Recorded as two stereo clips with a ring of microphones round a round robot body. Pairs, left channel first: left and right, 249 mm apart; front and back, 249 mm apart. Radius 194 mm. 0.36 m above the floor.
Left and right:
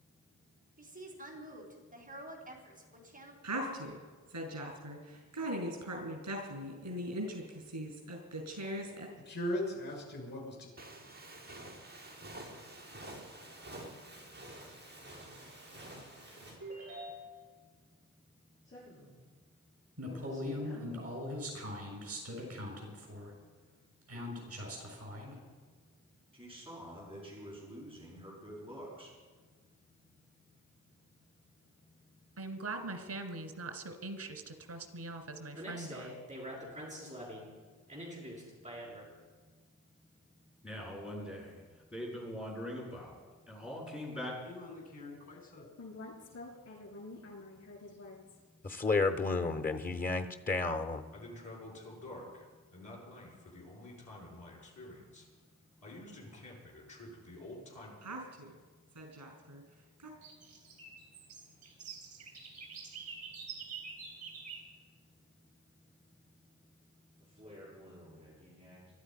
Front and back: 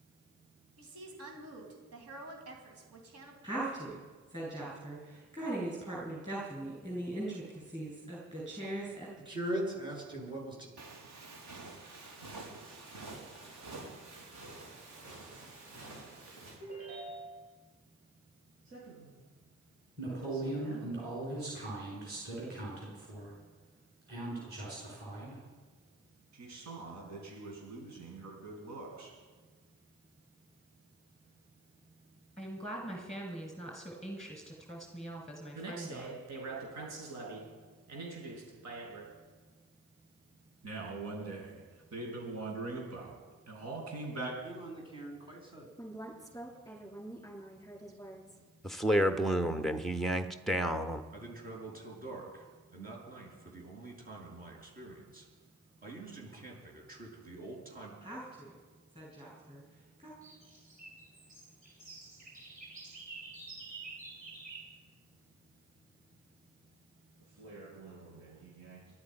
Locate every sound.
0.8 s a woman speaking: 155° right, 3.5 m
3.4 s a woman speaking: 105° right, 5.5 m
9.2 s a man speaking: 110° left, 6.5 m
10.8 s footsteps: 145° right, 2.5 m; by 16.5 s 150° right, 8 m
16.6 s a ringtone: 140° right, 8.5 m
18.6 s a woman speaking: 145° left, 8 m
20.0 s a man speaking: 120° right, 6 m
26.3 s a man speaking: 175° right, 5.5 m
32.4 s a woman speaking: 90° right, 2.0 m
35.5 s a man speaking: 165° right, 6 m
40.6 s a man speaking: 165° left, 5.5 m
44.4 s a man speaking: 110° left, 3.5 m
45.8 s a woman speaking: 80° left, 8.5 m
48.6 s a man speaking: 90° left, 0.9 m
51.1 s a man speaking: 125° left, 6.5 m
58.0 s a woman speaking: 105° right, 5.5 m
60.2 s a bird: 110° right, 3.5 m
67.2 s a man speaking: 165° right, 9.5 m